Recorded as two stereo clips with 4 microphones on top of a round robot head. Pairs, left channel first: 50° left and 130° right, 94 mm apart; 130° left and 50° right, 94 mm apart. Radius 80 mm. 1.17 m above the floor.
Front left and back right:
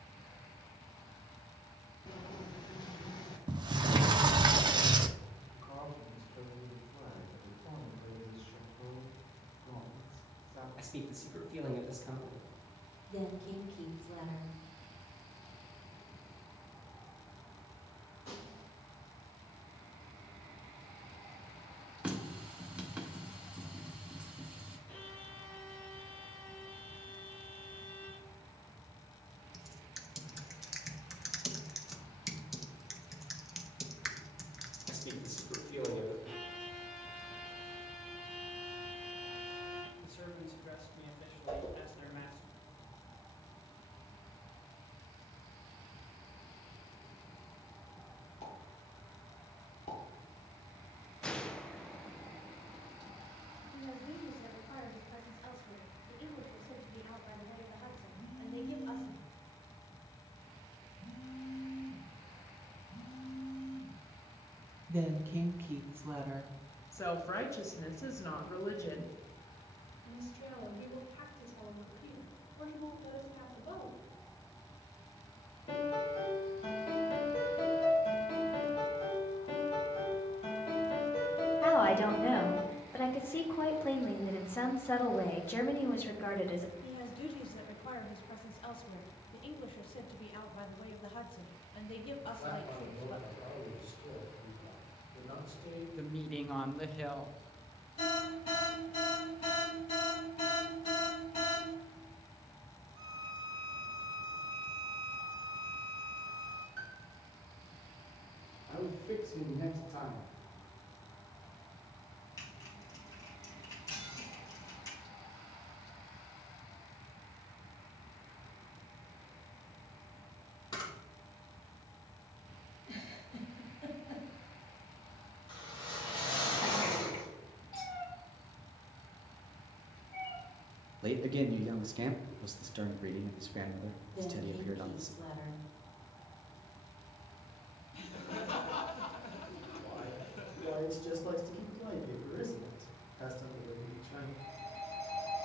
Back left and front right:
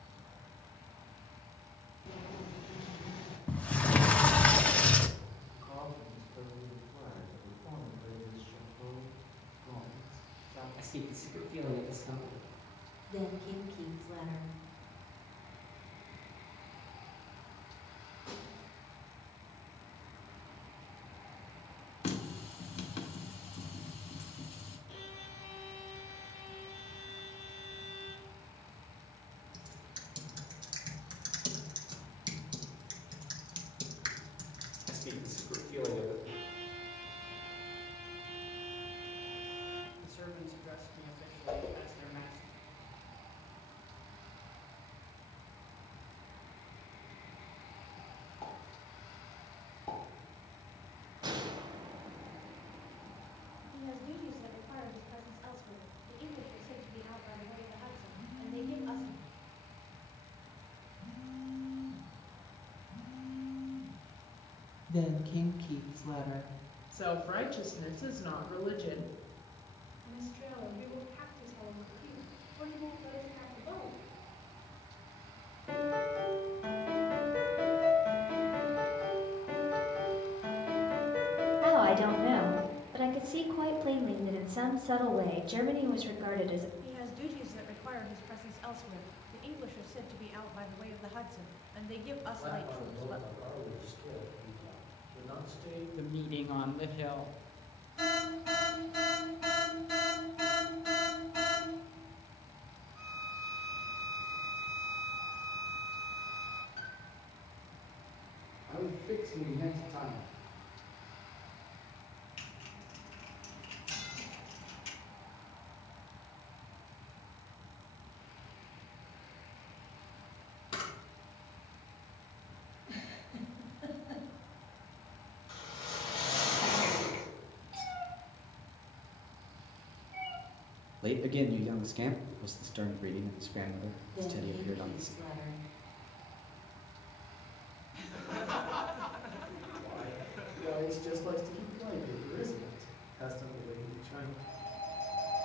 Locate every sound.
2.1 s boiling: 95° left, 0.6 m
3.5 s a sliding door: 155° right, 0.6 m
5.5 s a woman speaking: 55° left, 3.5 m
10.8 s a man speaking: 40° right, 1.4 m
13.1 s a woman speaking: 50° left, 3.5 m
18.3 s a snare drum: 30° left, 3 m
22.0 s a running tap: 150° left, 0.6 m
24.9 s a violin: 125° left, 1.2 m
29.5 s typing on a keyboard: 45° right, 0.9 m
34.9 s a man speaking: 55° left, 3 m
36.2 s a violin: 45° right, 0.6 m
40.0 s a man speaking: 70° left, 1.6 m
41.5 s a whoosh: 45° left, 2.5 m
48.4 s a pop: 50° left, 1.7 m
51.2 s a gunshot: 30° right, 0.5 m
53.7 s a woman speaking: 15° left, 3 m
58.1 s a phone buzzing: 30° left, 3 m
64.9 s a woman speaking: 165° left, 1.3 m
66.9 s a woman speaking: 105° left, 1.2 m
70.0 s a woman speaking: 50° left, 3.5 m
75.7 s a piano: 30° left, 2 m
81.6 s a woman speaking: 15° right, 1.1 m
86.8 s a woman speaking: 40° left, 1.0 m
92.2 s a man speaking: 20° left, 3.5 m
96.0 s a woman speaking: 135° left, 0.7 m
98.0 s an alarm: 45° left, 3.5 m
103.0 s a violin: 105° right, 1.0 m
106.8 s a piano: 125° left, 1.5 m
108.7 s a man speaking: 10° left, 3 m
112.4 s typing on a keyboard: 105° left, 1.5 m
113.9 s dishes clattering: 10° left, 2.5 m
120.7 s a camera shutter: 95° left, 1.5 m
122.9 s a giggle: 70° left, 2.5 m
125.5 s a whoosh: 90° left, 1.3 m
127.7 s a cat meowing: 5° right, 2 m
131.0 s a man speaking: 85° right, 0.6 m
134.1 s a woman speaking: 30° left, 3.5 m
137.9 s laughter: 40° left, 0.5 m
139.8 s a man speaking: 15° left, 2.5 m
144.4 s a phone ringing: 15° right, 1.6 m